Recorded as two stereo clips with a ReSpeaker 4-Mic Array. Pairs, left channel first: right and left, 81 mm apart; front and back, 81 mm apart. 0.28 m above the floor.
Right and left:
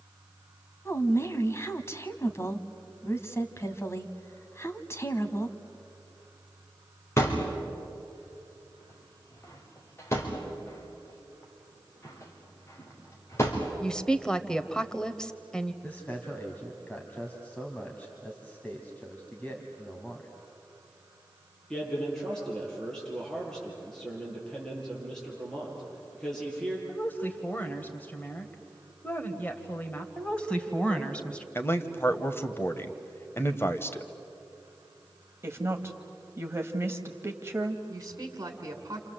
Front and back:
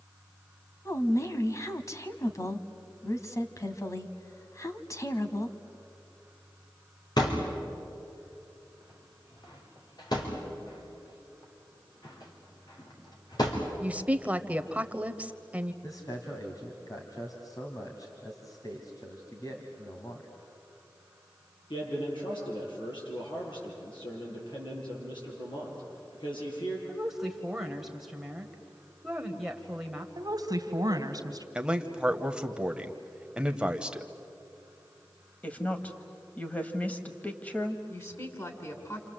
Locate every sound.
0.8 s a woman speaking: 40° right, 1.6 m
7.2 s a thud: 35° right, 5 m
13.8 s a woman speaking: 150° right, 0.9 m
15.8 s a man speaking: 20° right, 2.5 m
21.7 s a man speaking: 5° right, 8.5 m
26.9 s a woman speaking: 105° right, 1.5 m
30.1 s a woman speaking: 165° right, 1.8 m
31.6 s a man speaking: 115° right, 1.3 m
35.4 s a woman speaking: 60° left, 1.7 m
37.9 s a woman speaking: 45° left, 3 m